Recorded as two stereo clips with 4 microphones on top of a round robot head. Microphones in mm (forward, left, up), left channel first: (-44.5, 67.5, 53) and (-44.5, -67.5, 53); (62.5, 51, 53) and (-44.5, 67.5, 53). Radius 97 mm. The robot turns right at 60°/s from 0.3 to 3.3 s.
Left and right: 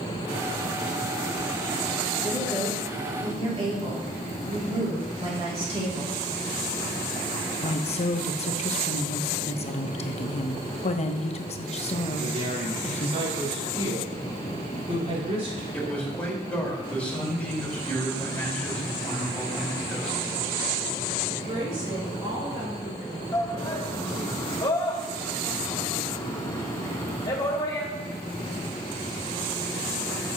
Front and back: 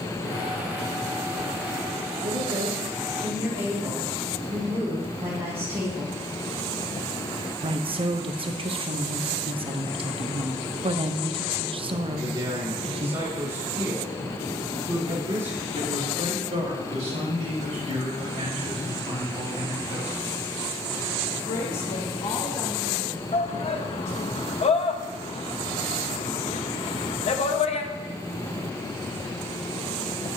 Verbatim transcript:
When you're able, remove my last table. When Sir did Sir Tristram against Prince Adelbert home, for that he took such sorrow. The night was clear. It was quite dark, the sun being obscured by branches and flammable antidotes. Grace made all done. Oh! Hey, boy, boy, yeah.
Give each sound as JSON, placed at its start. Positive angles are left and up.
{"t": 2.2, "sound": "a woman speaking", "azimuth_deg": 155, "distance_m": 2.5}
{"t": 7.6, "sound": "a woman speaking", "azimuth_deg": 135, "distance_m": 0.8}
{"t": 12.2, "sound": "a man speaking", "azimuth_deg": -135, "distance_m": 3.5}
{"t": 15.7, "sound": "a man speaking", "azimuth_deg": 170, "distance_m": 4.0}
{"t": 21.4, "sound": "a woman speaking", "azimuth_deg": -30, "distance_m": 3.5}
{"t": 23.3, "sound": "a shout", "azimuth_deg": 20, "distance_m": 0.9}